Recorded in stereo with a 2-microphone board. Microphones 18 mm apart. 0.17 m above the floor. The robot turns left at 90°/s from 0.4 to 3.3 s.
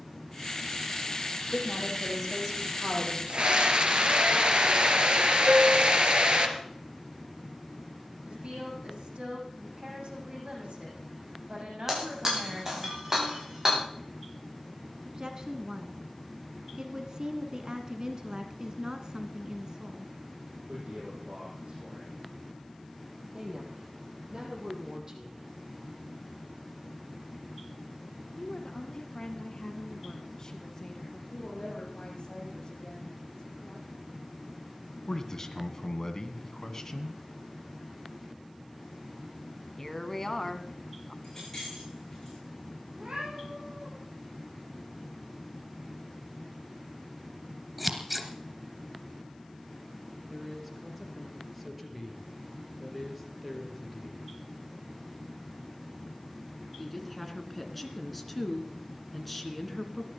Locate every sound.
1.5 s a woman speaking: 60° left, 5.5 m; by 3.2 s 85° right, 5.5 m
3.3 s a scream: 65° right (ahead or behind), 3 m
5.5 s a piano: 70° right (ahead or behind), 0.6 m
8.3 s a woman speaking: 75° right (ahead or behind), 7.5 m
11.9 s breaking glass: 25° right (ahead or behind), 6.5 m
15.1 s a woman speaking: 40° right (ahead or behind), 1.5 m
20.7 s a man speaking: 70° right (ahead or behind), 6.5 m
23.3 s a woman speaking: 35° right (ahead or behind), 5 m
28.3 s a woman speaking: 30° left (ahead or behind), 1.4 m
31.3 s a woman speaking: 45° left (ahead or behind), 7 m
35.1 s a man speaking: 25° left (ahead or behind), 1.5 m
39.8 s a woman speaking: 15° left (ahead or behind), 1.1 m
41.2 s keys jangling: 20° left (ahead or behind), 9.5 m
42.9 s a cat meowing: 70° right (ahead or behind), 5 m
47.8 s scissors: 5° right (ahead or behind), 2.5 m
50.3 s a man speaking: 5° right (ahead or behind), 3 m
56.8 s a woman speaking: 5° left (ahead or behind), 2 m